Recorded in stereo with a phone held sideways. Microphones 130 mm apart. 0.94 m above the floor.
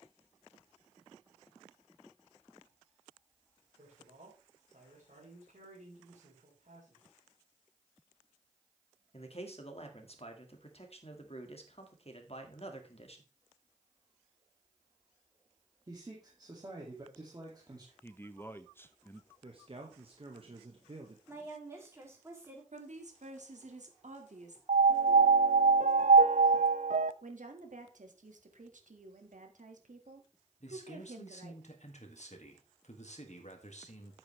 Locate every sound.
3.8 s a man speaking: 85° right, 4.5 m
9.1 s a man speaking: 50° left (ahead or behind), 1.7 m
15.9 s a man speaking: 30° right (ahead or behind), 2 m
18.0 s a man speaking: 15° left (ahead or behind), 0.6 m
19.4 s a man speaking: 45° right (ahead or behind), 1.2 m
21.3 s a woman speaking: 20° right (ahead or behind), 5.5 m
22.7 s a woman speaking: 65° right (ahead or behind), 1.8 m
24.7 s a piano: 70° right (ahead or behind), 0.5 m
27.2 s a woman speaking: 75° right (ahead or behind), 1.6 m
30.6 s a man speaking: 60° left (ahead or behind), 1.7 m